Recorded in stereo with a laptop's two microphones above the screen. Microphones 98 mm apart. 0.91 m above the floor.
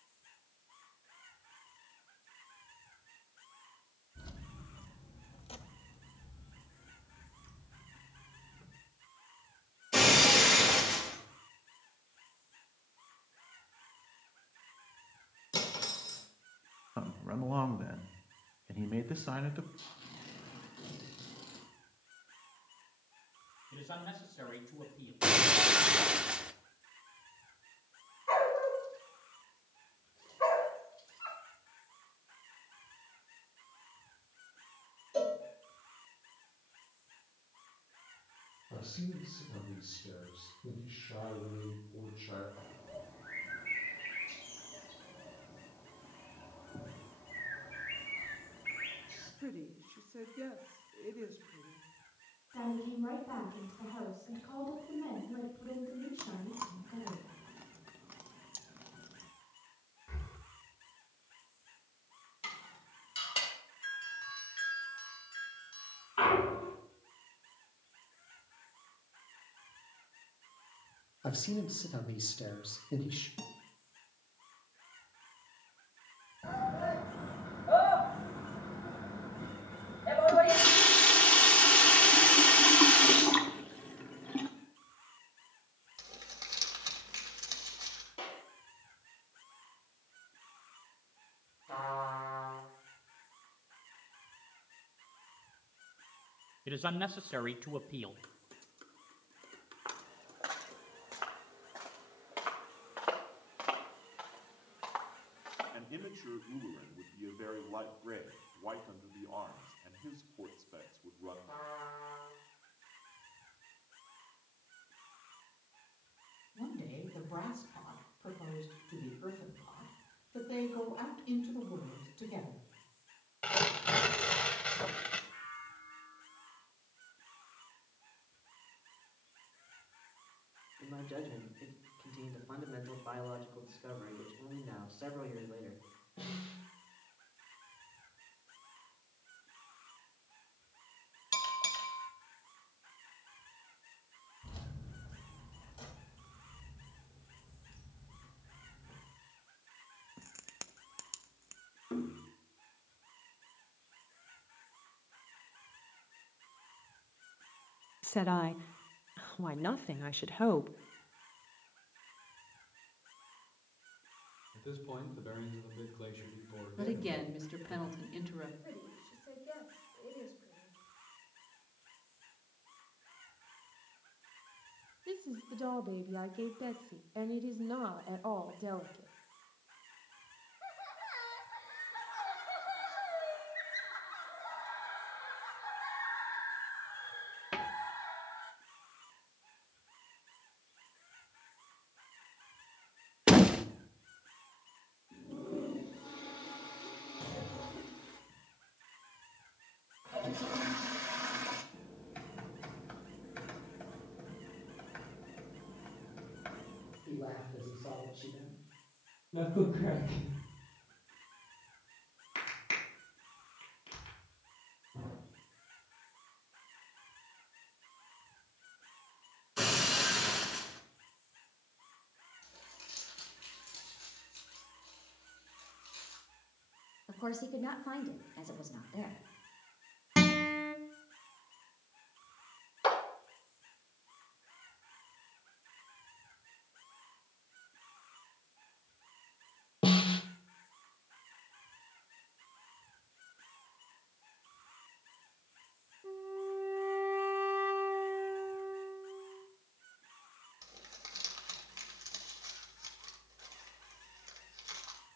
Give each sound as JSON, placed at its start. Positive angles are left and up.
{"t": 4.2, "sound": "keys jangling", "side_deg": 45, "distance_m": 1.3}
{"t": 9.9, "sound": "breaking glass", "side_deg": 5, "distance_m": 5.5}
{"t": 15.5, "sound": "cutlery clinking", "side_deg": 40, "distance_m": 1.8}
{"t": 17.0, "sound": "a man speaking", "side_deg": -15, "distance_m": 0.9}
{"t": 19.8, "sound": "tearing paper", "side_deg": 60, "distance_m": 4.5}
{"t": 23.7, "sound": "a man speaking", "side_deg": 40, "distance_m": 4.5}
{"t": 25.2, "sound": "breaking glass", "side_deg": -10, "distance_m": 0.7}
{"t": 28.3, "sound": "a dog barking", "side_deg": 40, "distance_m": 1.2}
{"t": 35.1, "sound": "a cowbell", "side_deg": 5, "distance_m": 5.5}
{"t": 38.7, "sound": "a man speaking", "side_deg": 80, "distance_m": 7.0}
{"t": 42.6, "sound": "a bird", "side_deg": 25, "distance_m": 1.5}
{"t": 49.4, "sound": "a woman speaking", "side_deg": -25, "distance_m": 1.5}
{"t": 52.5, "sound": "a woman speaking", "side_deg": 35, "distance_m": 6.0}
{"t": 56.2, "sound": "chewing", "side_deg": -20, "distance_m": 0.8}
{"t": 60.1, "sound": "breathing", "side_deg": 35, "distance_m": 0.9}
{"t": 62.4, "sound": "dishes clattering", "side_deg": 75, "distance_m": 2.5}
{"t": 63.8, "sound": "a doorbell", "side_deg": 60, "distance_m": 3.0}
{"t": 66.2, "sound": "a clunk", "side_deg": 65, "distance_m": 2.0}
{"t": 71.2, "sound": "a man speaking", "side_deg": 60, "distance_m": 1.5}
{"t": 73.4, "sound": "a guitar", "side_deg": 5, "distance_m": 1.8}
{"t": 76.4, "sound": "a shout", "side_deg": 40, "distance_m": 6.5}
{"t": 80.3, "sound": "a running tap", "side_deg": 15, "distance_m": 1.7}
{"t": 86.0, "sound": "crumpling", "side_deg": -45, "distance_m": 3.0}
{"t": 88.2, "sound": "a clap", "side_deg": 80, "distance_m": 6.0}
{"t": 91.7, "sound": "a trumpet", "side_deg": 45, "distance_m": 3.0}
{"t": 96.7, "sound": "a man speaking", "side_deg": -15, "distance_m": 0.7}
{"t": 98.2, "sound": "typing on a keyboard", "side_deg": -60, "distance_m": 1.2}
{"t": 99.8, "sound": "footsteps", "side_deg": -55, "distance_m": 2.5}
{"t": 105.7, "sound": "a man speaking", "side_deg": -35, "distance_m": 1.6}
{"t": 111.5, "sound": "a trumpet", "side_deg": 50, "distance_m": 7.0}
{"t": 116.5, "sound": "a woman speaking", "side_deg": 85, "distance_m": 4.5}
{"t": 123.4, "sound": "tearing paper", "side_deg": 10, "distance_m": 1.1}
{"t": 125.3, "sound": "a bell", "side_deg": 45, "distance_m": 7.5}
{"t": 130.8, "sound": "a man speaking", "side_deg": -15, "distance_m": 4.0}
{"t": 136.2, "sound": "a snare drum", "side_deg": 75, "distance_m": 8.5}
{"t": 141.3, "sound": "a bell", "side_deg": 40, "distance_m": 1.0}
{"t": 144.4, "sound": "keys jangling", "side_deg": 60, "distance_m": 3.5}
{"t": 150.2, "sound": "a crack", "side_deg": -30, "distance_m": 0.5}
{"t": 151.9, "sound": "knocking", "side_deg": 60, "distance_m": 3.0}
{"t": 158.0, "sound": "a woman speaking", "side_deg": 20, "distance_m": 0.6}
{"t": 164.5, "sound": "a man speaking", "side_deg": 70, "distance_m": 2.5}
{"t": 166.8, "sound": "a woman speaking", "side_deg": 0, "distance_m": 2.5}
{"t": 168.6, "sound": "a woman speaking", "side_deg": 35, "distance_m": 3.5}
{"t": 175.1, "sound": "a woman speaking", "side_deg": -50, "distance_m": 0.7}
{"t": 180.6, "sound": "laughter", "side_deg": 35, "distance_m": 2.0}
{"t": 187.5, "sound": "a cupboard door", "side_deg": -5, "distance_m": 1.9}
{"t": 193.3, "sound": "a door slam", "side_deg": -10, "distance_m": 0.5}
{"t": 195.1, "sound": "a toilet flushing", "side_deg": 50, "distance_m": 2.5}
{"t": 197.2, "sound": "a clunk", "side_deg": 90, "distance_m": 4.5}
{"t": 200.1, "sound": "a toilet flushing", "side_deg": -25, "distance_m": 0.9}
{"t": 201.7, "sound": "typing on a keyboard", "side_deg": 15, "distance_m": 3.0}
{"t": 207.1, "sound": "a man speaking", "side_deg": 55, "distance_m": 6.0}
{"t": 209.3, "sound": "a crack", "side_deg": 85, "distance_m": 6.0}
{"t": 214.9, "sound": "a thud", "side_deg": -40, "distance_m": 3.5}
{"t": 219.6, "sound": "breaking glass", "side_deg": 0, "distance_m": 2.5}
{"t": 222.4, "sound": "crumpling", "side_deg": 80, "distance_m": 6.5}
{"t": 227.1, "sound": "a woman speaking", "side_deg": 40, "distance_m": 2.0}
{"t": 230.2, "sound": "a guitar", "side_deg": 0, "distance_m": 1.5}
{"t": 232.8, "sound": "a clap", "side_deg": 55, "distance_m": 2.5}
{"t": 239.8, "sound": "a snare drum", "side_deg": 60, "distance_m": 0.6}
{"t": 246.0, "sound": "a flute", "side_deg": -20, "distance_m": 0.5}
{"t": 250.6, "sound": "crumpling", "side_deg": -40, "distance_m": 2.5}